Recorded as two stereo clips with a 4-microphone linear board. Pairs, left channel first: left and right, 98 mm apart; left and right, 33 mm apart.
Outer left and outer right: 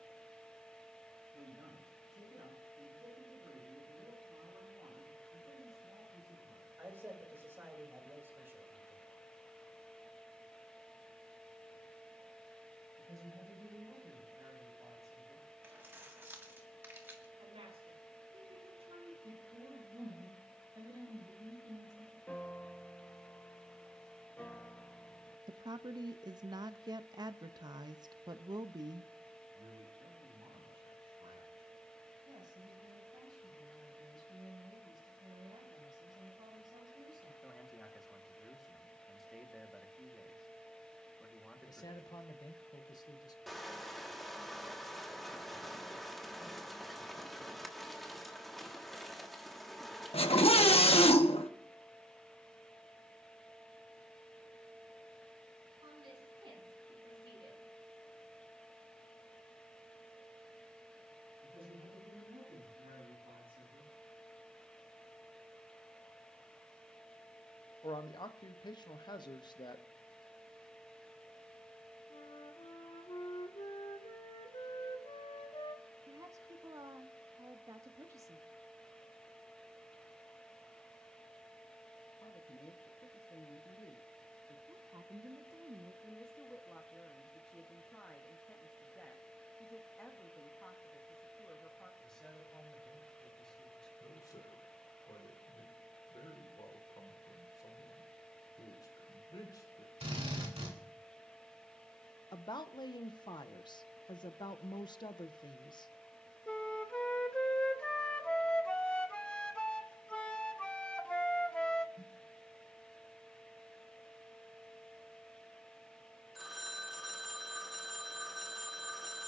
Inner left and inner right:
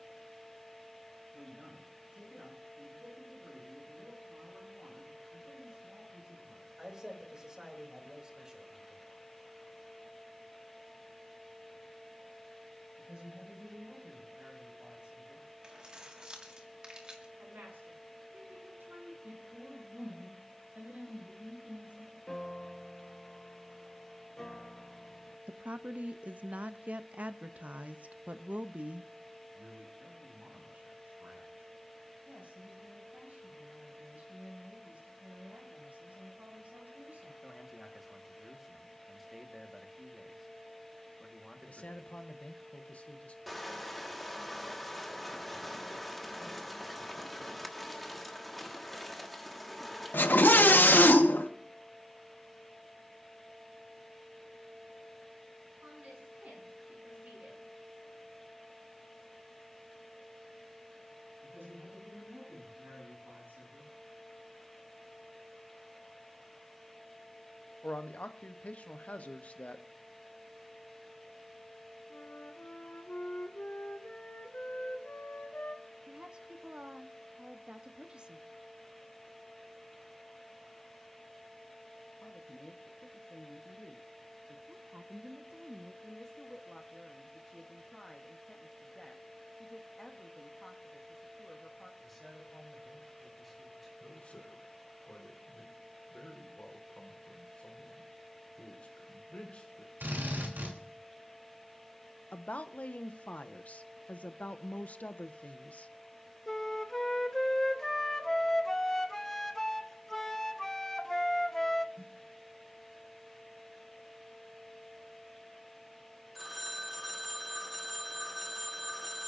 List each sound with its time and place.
1.3 s a man speaking: 35° right (ahead or behind), 7 m
6.8 s a man speaking: 25° right (ahead or behind), 3 m
13.0 s a man speaking: 35° right (ahead or behind), 6.5 m
15.6 s keys jangling: 25° right (ahead or behind), 1.7 m
17.4 s a woman speaking: 85° right, 7.5 m
19.2 s a woman speaking: 40° right (ahead or behind), 7.5 m
22.3 s a piano: 15° left (ahead or behind), 1.0 m
25.5 s a woman speaking: 45° right (ahead or behind), 0.6 m
29.5 s a man speaking: 60° right (ahead or behind), 7 m
32.2 s a woman speaking: 50° right (ahead or behind), 6.5 m
37.4 s a man speaking: centre (ahead or behind), 1.5 m
41.6 s a man speaking: 40° left (ahead or behind), 0.9 m
43.5 s crushing: centre (ahead or behind), 1.4 m
50.1 s a scream: 80° left, 1.2 m
55.6 s a woman speaking: 55° right (ahead or behind), 9 m
61.4 s a man speaking: 75° right (ahead or behind), 9.5 m
67.8 s a man speaking: 50° left (ahead or behind), 0.8 m
72.1 s a flute: 60° left (ahead or behind), 1.8 m
76.1 s a woman speaking: 35° right (ahead or behind), 0.9 m
82.2 s a man speaking: 40° left (ahead or behind), 1.0 m
84.7 s a woman speaking: 30° right (ahead or behind), 0.9 m
86.0 s a woman speaking: 10° left (ahead or behind), 1.0 m
92.0 s a man speaking: 5° left (ahead or behind), 4 m
94.0 s a man speaking: 45° left (ahead or behind), 4 m
100.0 s a drill: 85° right, 3 m
102.3 s a woman speaking: 50° left (ahead or behind), 0.6 m
106.5 s a flute: 10° left (ahead or behind), 0.8 m
112.0 s a snare drum: 60° left (ahead or behind), 4.5 m
116.3 s a phone ringing: centre (ahead or behind), 0.6 m